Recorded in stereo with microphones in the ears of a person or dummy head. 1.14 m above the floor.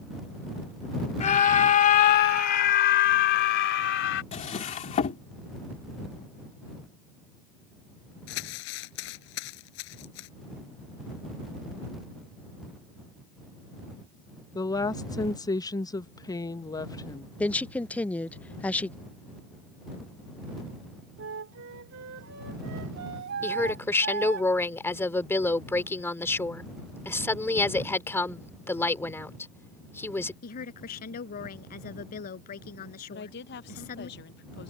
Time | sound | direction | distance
1.2 | a scream | 35° left (ahead or behind) | ?
4.3 | a drawer | 35° left (ahead or behind) | ?
8.3 | crumpling | 70° left (ahead or behind) | ?
14.6 | a woman speaking | 15° left (ahead or behind) | ?
17.4 | a woman speaking | 5° left (ahead or behind) | ?
21.2 | a flute | 75° right (ahead or behind) | ?
23.4 | a woman speaking | 15° left (ahead or behind) | ?
30.4 | a woman speaking | 45° left (ahead or behind) | ?
33.1 | a woman speaking | 55° left (ahead or behind) | ?